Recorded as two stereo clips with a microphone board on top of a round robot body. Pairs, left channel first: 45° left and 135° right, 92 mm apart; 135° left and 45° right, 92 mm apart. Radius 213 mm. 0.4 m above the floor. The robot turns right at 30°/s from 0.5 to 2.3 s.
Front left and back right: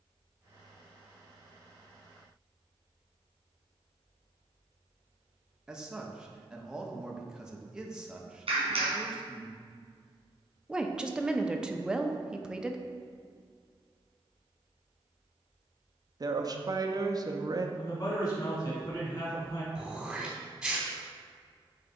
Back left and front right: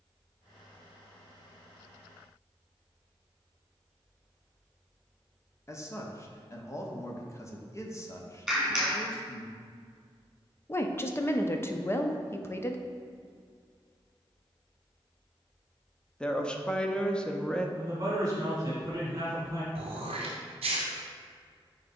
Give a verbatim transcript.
Wait, just a minute or two, Will, he pleaded. They're of spiders and red. When the butter is melted, put in half a pint.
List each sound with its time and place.
5.7 s a man speaking: 150° left, 1.3 m
8.5 s a clap: 135° right, 2 m
10.7 s a woman speaking: 155° left, 0.9 m
16.2 s a woman speaking: 150° right, 0.9 m
17.8 s a man speaking: straight ahead, 2 m
19.8 s throat clearing: 50° right, 0.6 m